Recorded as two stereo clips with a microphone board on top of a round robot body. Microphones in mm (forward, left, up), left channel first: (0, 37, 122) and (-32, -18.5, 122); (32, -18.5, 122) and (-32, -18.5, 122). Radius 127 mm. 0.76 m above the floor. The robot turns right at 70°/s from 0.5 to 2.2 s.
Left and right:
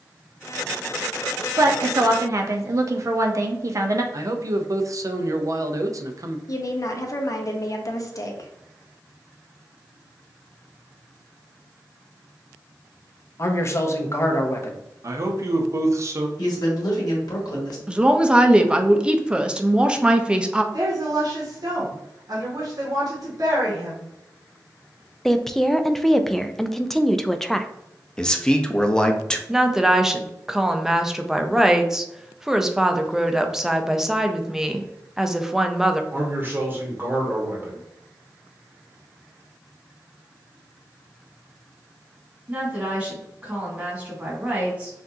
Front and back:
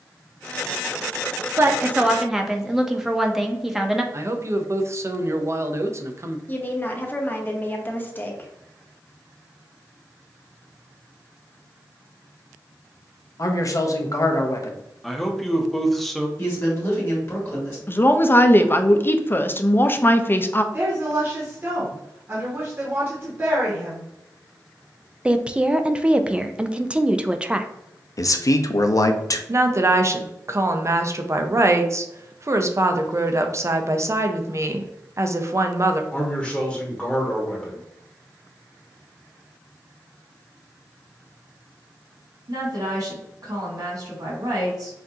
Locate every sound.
1.6 s a woman speaking: 140° right, 0.8 m; by 4.0 s 95° right, 0.8 m
4.1 s a man speaking: 140° right, 0.8 m
6.5 s a woman speaking: 60° left, 1.0 m
13.4 s a man speaking: 20° left, 0.9 m
15.0 s a man speaking: 85° right, 0.8 m
16.4 s a woman speaking: 55° left, 2 m
17.9 s a woman speaking: 50° right, 0.6 m
20.7 s a woman speaking: 125° right, 1.6 m
25.2 s a woman speaking: 140° left, 0.6 m
28.2 s a man speaking: 15° right, 0.7 m
29.5 s a woman speaking: 160° left, 0.7 m
36.1 s a man speaking: 75° right, 1.1 m
42.5 s a woman speaking: straight behind, 2 m